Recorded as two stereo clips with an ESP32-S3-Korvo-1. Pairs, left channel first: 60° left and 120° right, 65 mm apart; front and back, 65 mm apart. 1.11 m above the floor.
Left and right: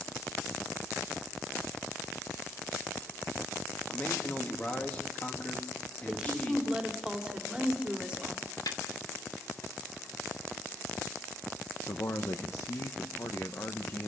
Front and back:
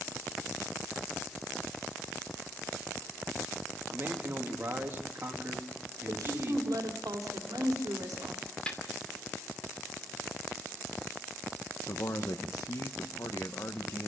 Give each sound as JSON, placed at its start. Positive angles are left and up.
{"t": 3.9, "sound": "a man speaking", "azimuth_deg": 125, "distance_m": 2.0}
{"t": 6.1, "sound": "a woman speaking", "azimuth_deg": 160, "distance_m": 3.0}
{"t": 8.7, "sound": "a snare drum", "azimuth_deg": 75, "distance_m": 2.5}
{"t": 11.8, "sound": "a man speaking", "azimuth_deg": 30, "distance_m": 1.0}